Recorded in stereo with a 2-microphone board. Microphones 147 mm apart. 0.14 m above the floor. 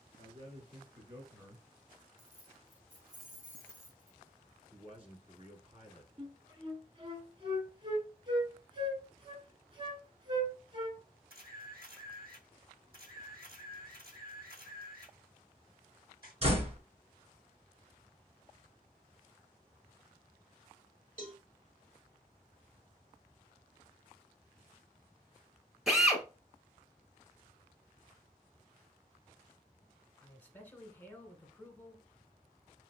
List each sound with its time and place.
0.2 s a man speaking: 50° right (ahead or behind), 1.9 m; by 2.1 s centre (ahead or behind), 1.4 m
2.2 s keys jangling: 55° right (ahead or behind), 2.5 m
4.7 s a man speaking: 35° right (ahead or behind), 1.3 m
6.2 s a flute: 35° right (ahead or behind), 1.2 m
11.3 s a camera shutter: 80° right, 2 m
16.4 s a door slam: 45° right (ahead or behind), 1.6 m
21.2 s a cowbell: 60° right (ahead or behind), 1.3 m
25.9 s a drill: 5° right (ahead or behind), 0.8 m
30.2 s a man speaking: 10° left (ahead or behind), 1.1 m